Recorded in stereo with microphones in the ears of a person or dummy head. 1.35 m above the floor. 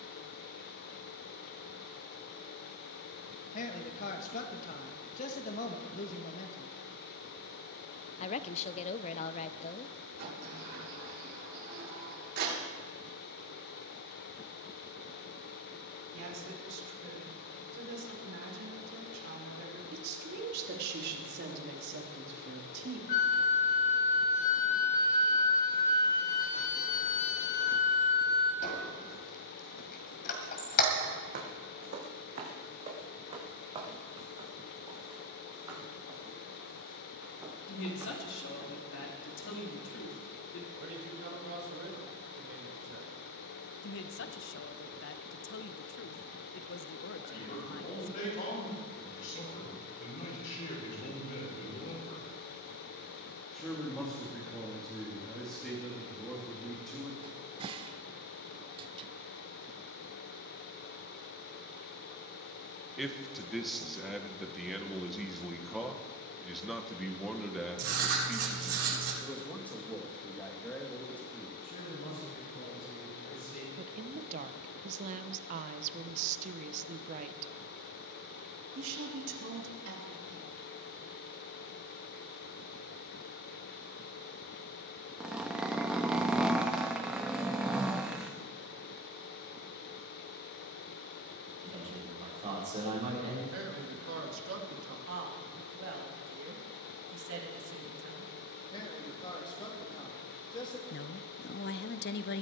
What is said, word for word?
Apparently the car struck the tongue, just at the moment of losing momentum. I reckon she'll get over it all right, though. Yes, it was true. To this imaginative child, it's strange that she should send an acceptance for a tea. It's such a show of it that, to tell you the truth, did forty-two come across the river? You mean the train? You made such a show of it that, to tell you the truth, it was the origin of my all day long. The sufferer, the night he shared his own bed with the leper. Sherman must have recalled to the United States that the North would lead to it. If to this is added that the animal is easily caught, it is not to be wondered at that the species. There was once a wolf who got very little sleep. Sherman must have recalled to the United States. But in the dark, his lamb's eyes were mysteriously bright. You shall be told everything. My thoughts said I might end. Apparently the car had struck the tongue. Ah, well, dear. You said it was your tongue. Apparently the car had struck the tongue. Just no, no, I haven't anybody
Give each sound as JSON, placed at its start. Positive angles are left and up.
{"t": 3.5, "sound": "a man speaking", "side_deg": 45, "distance_m": 1.5}
{"t": 8.2, "sound": "a woman speaking", "side_deg": 40, "distance_m": 0.6}
{"t": 10.2, "sound": "a sliding door", "side_deg": -60, "distance_m": 6.0}
{"t": 16.1, "sound": "a woman speaking", "side_deg": -65, "distance_m": 4.0}
{"t": 19.9, "sound": "a woman speaking", "side_deg": -65, "distance_m": 3.0}
{"t": 23.1, "sound": "a flute", "side_deg": 45, "distance_m": 1.1}
{"t": 28.6, "sound": "a squeak", "side_deg": 50, "distance_m": 2.5}
{"t": 31.3, "sound": "footsteps", "side_deg": -50, "distance_m": 3.0}
{"t": 37.7, "sound": "a woman speaking", "side_deg": 75, "distance_m": 2.0}
{"t": 40.8, "sound": "a man speaking", "side_deg": -90, "distance_m": 4.5}
{"t": 43.8, "sound": "a woman speaking", "side_deg": 70, "distance_m": 0.7}
{"t": 47.2, "sound": "a man speaking", "side_deg": 50, "distance_m": 6.5}
{"t": 49.0, "sound": "a man speaking", "side_deg": 45, "distance_m": 5.0}
{"t": 53.5, "sound": "a man speaking", "side_deg": 5, "distance_m": 2.5}
{"t": 57.2, "sound": "a cupboard door", "side_deg": -35, "distance_m": 0.7}
{"t": 63.0, "sound": "a man speaking", "side_deg": 0, "distance_m": 1.3}
{"t": 67.8, "sound": "writing", "side_deg": -55, "distance_m": 7.5}
{"t": 69.2, "sound": "a man speaking", "side_deg": 10, "distance_m": 1.9}
{"t": 71.6, "sound": "a man speaking", "side_deg": 50, "distance_m": 5.5}
{"t": 73.8, "sound": "a woman speaking", "side_deg": -45, "distance_m": 0.8}
{"t": 78.8, "sound": "a woman speaking", "side_deg": -75, "distance_m": 3.0}
{"t": 85.2, "sound": "a zipper", "side_deg": -10, "distance_m": 0.9}
{"t": 91.6, "sound": "a man speaking", "side_deg": -35, "distance_m": 4.5}
{"t": 93.5, "sound": "a man speaking", "side_deg": -85, "distance_m": 2.5}
{"t": 95.1, "sound": "a woman speaking", "side_deg": -65, "distance_m": 2.5}
{"t": 98.7, "sound": "a man speaking", "side_deg": 25, "distance_m": 3.0}
{"t": 100.9, "sound": "a woman speaking", "side_deg": 55, "distance_m": 0.6}